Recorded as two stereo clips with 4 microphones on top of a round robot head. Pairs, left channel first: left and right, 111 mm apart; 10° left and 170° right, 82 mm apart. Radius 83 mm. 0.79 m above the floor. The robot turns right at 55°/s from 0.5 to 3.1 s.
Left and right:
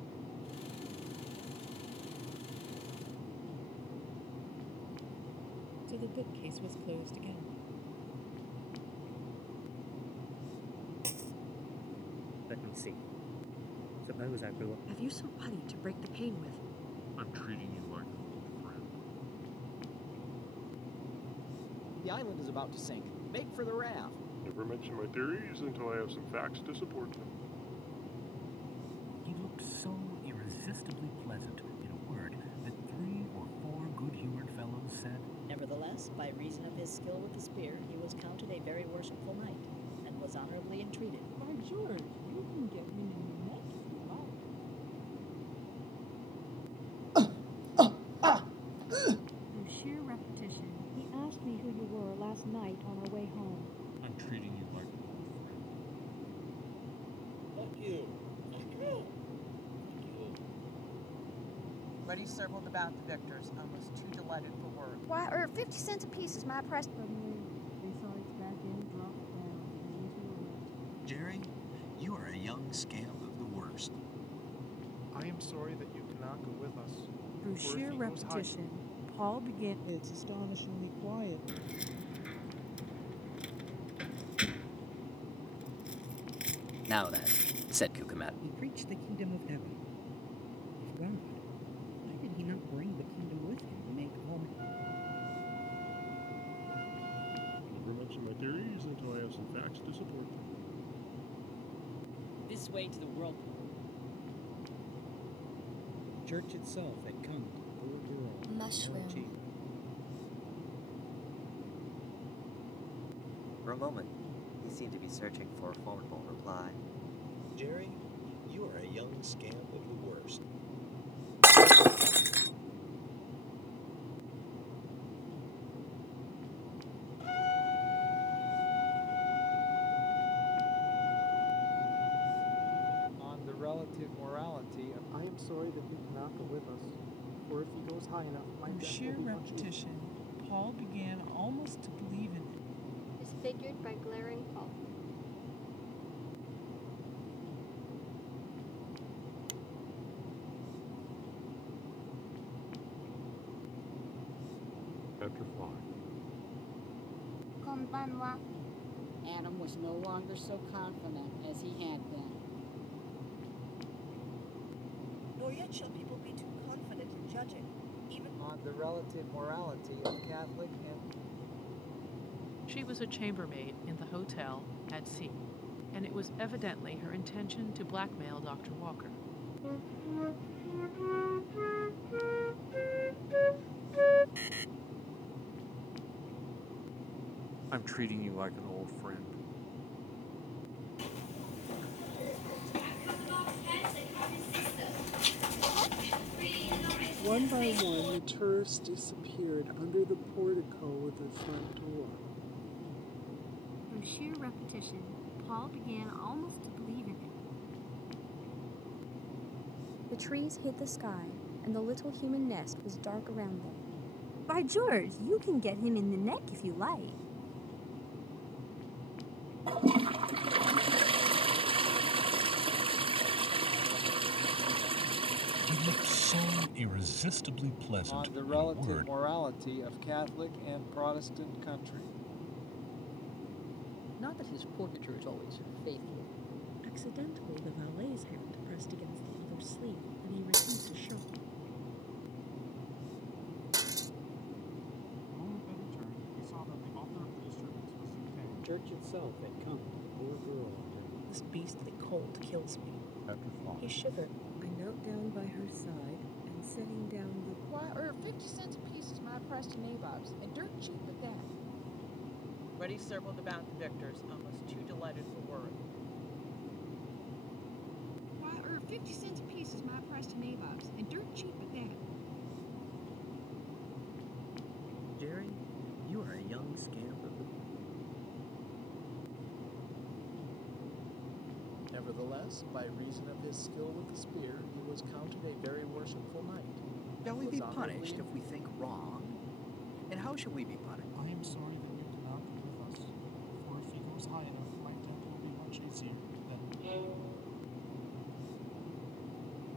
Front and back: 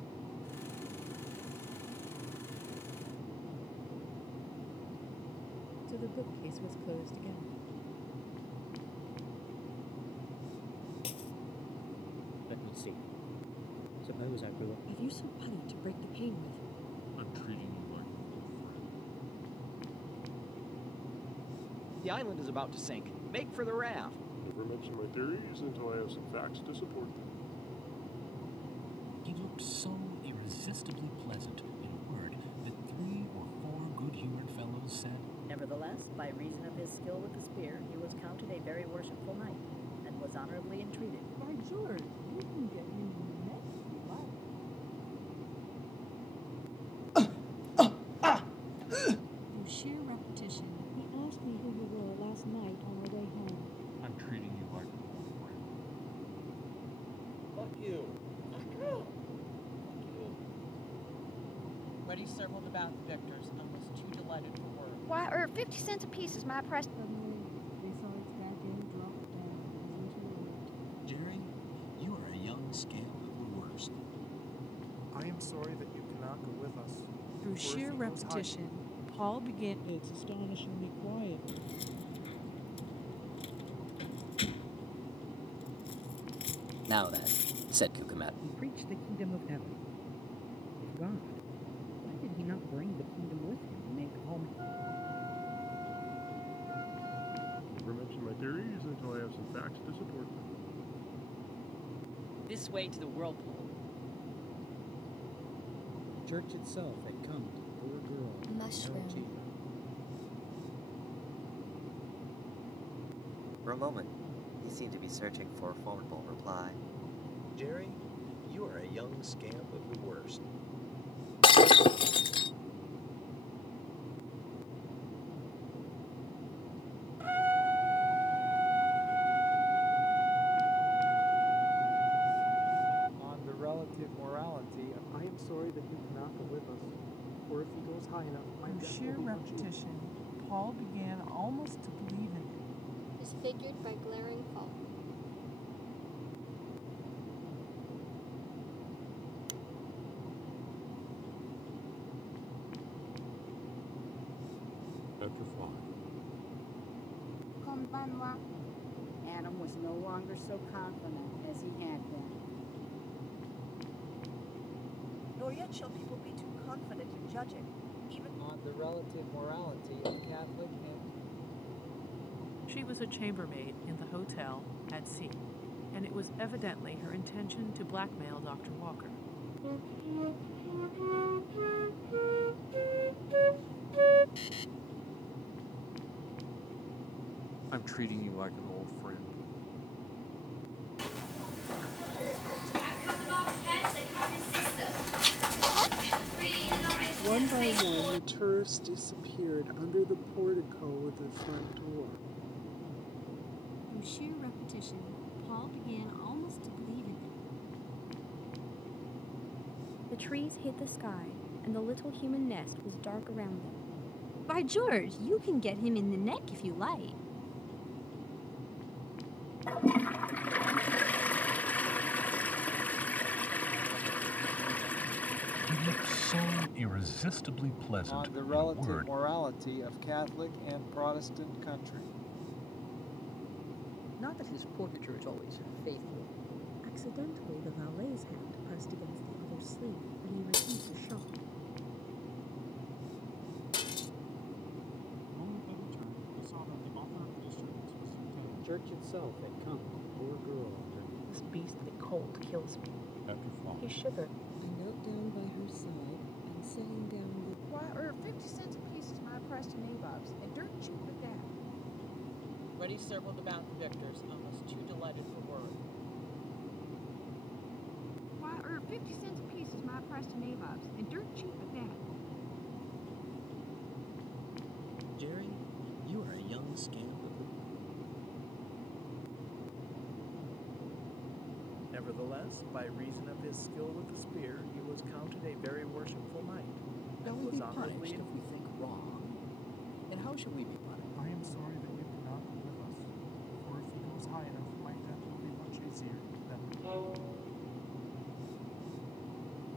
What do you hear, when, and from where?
5.9 s a woman speaking: 60° right
11.0 s breaking glass: 25° right
12.5 s a man speaking: 25° right
14.9 s a woman speaking: 5° right
17.2 s a man speaking: 10° right
22.0 s a man speaking: 115° left
24.4 s a man speaking: 10° right
29.2 s a man speaking: 165° right
35.5 s a man speaking: 105° right
41.4 s a woman speaking: 125° right
47.1 s a shout: 75° right
49.5 s a woman speaking: 165° right
51.0 s a woman speaking: 10° right
54.0 s a man speaking: 95° right
57.6 s a man speaking: 80° right
62.1 s a woman speaking: 30° right
65.1 s a woman speaking: 65° left
67.0 s a woman speaking: 155° right
71.1 s a man speaking: straight ahead
75.1 s a man speaking: 165° right
77.4 s a woman speaking: 90° right
79.8 s a woman speaking: 30° right
81.5 s keys jangling: 10° right
86.9 s a man speaking: straight behind
88.4 s a man speaking: 95° right
94.6 s a flute: 110° right
97.7 s a man speaking: 70° right
102.5 s a man speaking: 110° left
106.1 s a man speaking: 125° right
108.5 s a woman speaking: 45° right
113.7 s a man speaking: 150° left
117.6 s a man speaking: 85° right
121.4 s breaking glass: 20° right
127.2 s a trumpet: 120° left
133.2 s a man speaking: straight behind
135.1 s a man speaking: 45° right
138.7 s a woman speaking: 105° right
143.2 s a woman speaking: 170° left
149.5 s a finger snap: 135° right
155.2 s a man speaking: 170° right
157.6 s a woman speaking: 10° right
159.2 s a woman speaking: 55° right
165.4 s a woman speaking: 85° right
168.4 s a man speaking: 30° right
170.1 s a piano: 35° right
172.7 s a woman speaking: 25° left
179.6 s a flute: 175° right
184.3 s a buzzer: 20° right
187.7 s a man speaking: 30° right
191.0 s a zipper: 95° left
197.2 s a woman speaking: 135° right
201.3 s an explosion: 45° left
203.9 s a woman speaking: 15° right
210.1 s a woman speaking: 50° right
214.5 s a woman speaking: 65° right
219.7 s a toilet flushing: 60° right
225.7 s a man speaking: 70° right
228.1 s a man speaking: 45° left
234.2 s a man speaking: 45° left
236.8 s a woman speaking: 110° right
240.5 s breaking glass: 35° right
245.3 s a man speaking: straight behind
248.4 s a man speaking: 130° right
251.3 s a woman speaking: 95° right
253.3 s a man speaking: 150° right
254.6 s a woman speaking: 20° right
257.7 s a woman speaking: 45° right
262.8 s a woman speaking: straight behind
268.4 s a woman speaking: 70° right
275.2 s a man speaking: 165° right
281.9 s a man speaking: 115° right
287.2 s a man speaking: 5° right
291.1 s a man speaking: 60° right
296.8 s a violin: 100° right